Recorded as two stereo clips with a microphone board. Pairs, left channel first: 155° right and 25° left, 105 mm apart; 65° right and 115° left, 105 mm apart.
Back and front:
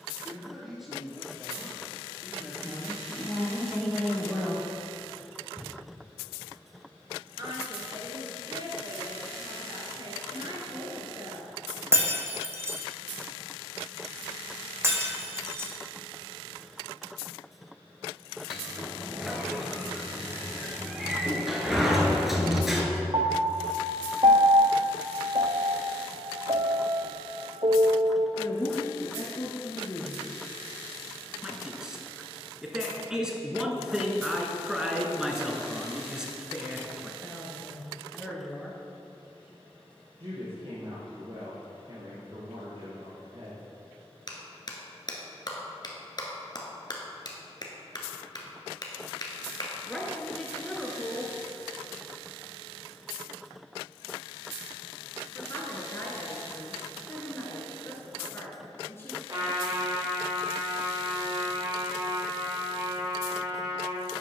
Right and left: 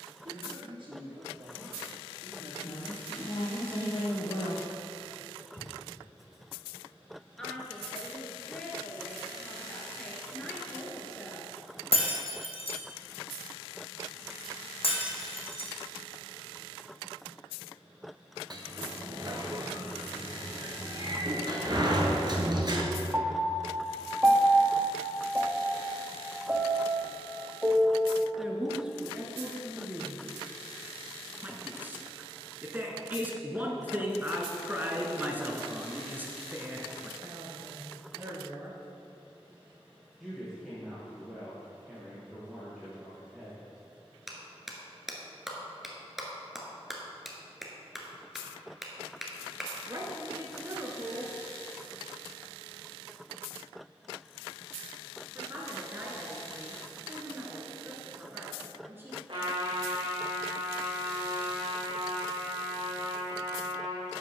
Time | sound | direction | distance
0.2 | a man speaking | 110° left | 3 m
2.6 | a woman speaking | 75° right | 2.5 m
5.6 | a thud | 50° right | 1.5 m
7.4 | a woman speaking | 15° left | 1.9 m
11.9 | breaking glass | 45° right | 1.4 m
18.5 | a sliding door | 110° left | 1.2 m
23.1 | a piano | 45° left | 0.7 m
28.4 | a woman speaking | 170° right | 1.3 m
31.4 | a man speaking | 90° left | 1.1 m
37.2 | a man speaking | 125° left | 1.2 m
40.2 | a woman speaking | 25° left | 2.5 m
44.3 | a clap | 160° right | 1.1 m
49.9 | a woman speaking | 120° left | 1.2 m
55.4 | a woman speaking | 160° left | 1.7 m
59.3 | a trumpet | 75° left | 3 m